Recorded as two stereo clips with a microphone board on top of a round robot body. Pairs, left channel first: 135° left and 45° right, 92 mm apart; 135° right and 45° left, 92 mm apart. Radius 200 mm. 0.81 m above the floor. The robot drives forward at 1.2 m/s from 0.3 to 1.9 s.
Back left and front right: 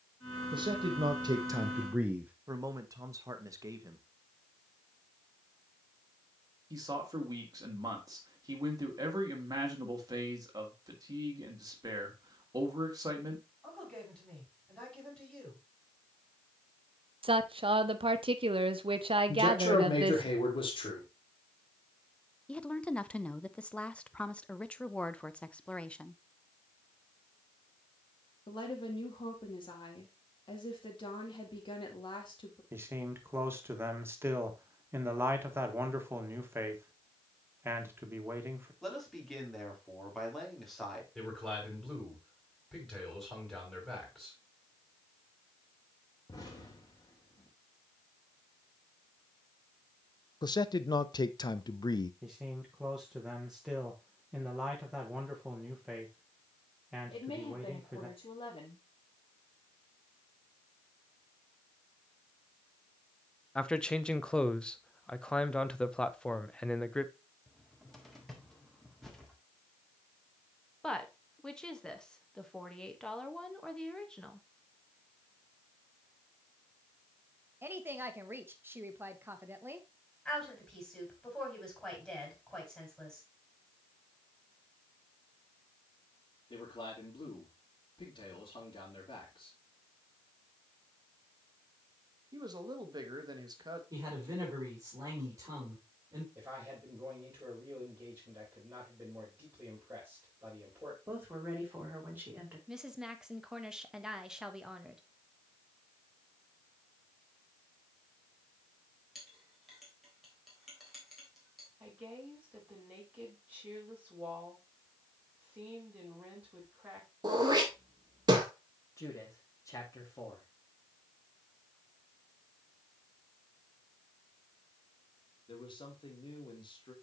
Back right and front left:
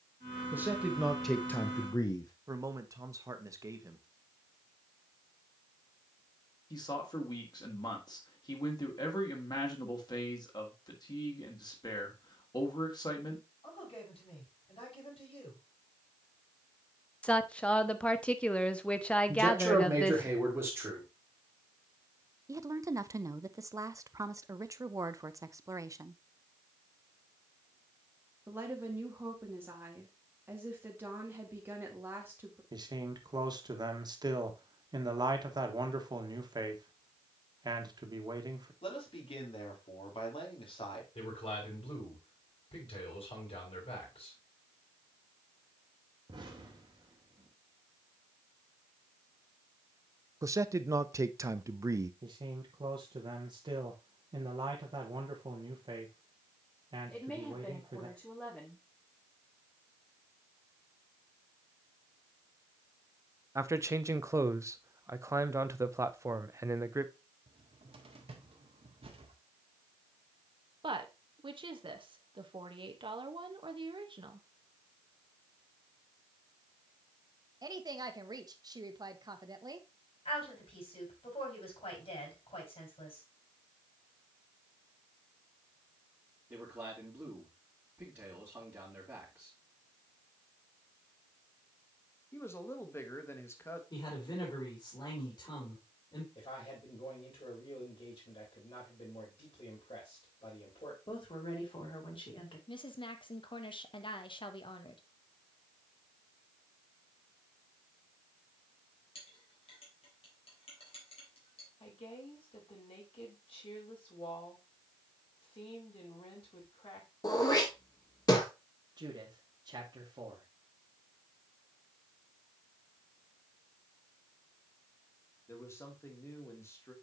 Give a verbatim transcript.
Cosette did not take time to breathe. For a moment Tom's heart misgave him. He sought for weeks and months. He went through every imaginable phase of fatigue and despair, overexcitement. Uncle gave him to me, and I give him to you. Such are the particulars which I gathered of this. Conjecture of Major Hayward was true. He had learned enough to know that this last promised a rich reward for its exploration. The light of a new hope in his eye, as if the dawn had begun at last to... He seemed close to them still, in the light of that wonderful new faith, and to be waiting for... Let us begin, therefore, by laying aside... They were clad in blue. Pigtails hung down their backs. Cosette did not take time to breathe. He seemed close to them still, in the light of that wonderful new faith, and it to may be have waiting been a quarter to eleven. After changing clothes, I climbed onto the platform, and in the grip... But, which is this, the forty-eight dollar one or the original? Anything I can reach, she replied confidently. Out of the pea soup, before he was quite dead, quite senseless. They were clad in blue. Pigtails hung down their backs. He was a little bigger than his cut. He had a vinegary, slangy tongue. And if I had been going into a real engagement, I could not have been more deeply impressed by the importance. Both were ready for her when she entered. Missus Maxon Cornish and I shall be honored. I gazed at the naked, cheerless wall, seamed and rent with cracks. Judith, Chapter four. There was something new and strange.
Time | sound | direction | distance
0.5 | a man speaking | 25° right | 1.7 m
2.5 | a man speaking | straight ahead | 1.2 m
6.7 | a man speaking | 90° right | 2 m
13.6 | a man speaking | 140° right | 5.5 m
17.2 | a woman speaking | 55° right | 0.9 m
19.3 | a man speaking | 110° left | 2.5 m
22.5 | a woman speaking | 65° left | 0.8 m
28.5 | a woman speaking | 110° left | 2 m
32.7 | a man speaking | 15° left | 1.7 m
38.8 | a man speaking | 135° right | 3 m
41.1 | a man speaking | 140° right | 5 m
46.3 | an explosion | 85° left | 2.5 m
50.4 | a man speaking | 100° left | 0.8 m
52.2 | a man speaking | 40° left | 1.5 m
57.1 | a woman speaking | 145° left | 1.9 m
63.5 | a man speaking | 65° left | 0.9 m
67.5 | a cupboard door | 45° left | 1.7 m
70.8 | a woman speaking | 55° left | 1.3 m
77.6 | a woman speaking | 15° left | 1.4 m
80.2 | a woman speaking | 140° right | 5.5 m
86.5 | a man speaking | 110° left | 3 m
92.3 | a man speaking | 75° right | 1.7 m
93.9 | a man speaking | 95° right | 3.5 m
96.3 | a man speaking | 115° right | 4 m
101.1 | a woman speaking | 115° right | 3 m
102.7 | a woman speaking | 130° right | 1.3 m
109.2 | a clink | 135° right | 3.5 m
111.8 | a woman speaking | 115° right | 4.5 m
117.2 | throat clearing | 90° right | 1.7 m
119.0 | a man speaking | 85° left | 2 m
125.5 | a man speaking | 165° left | 2.5 m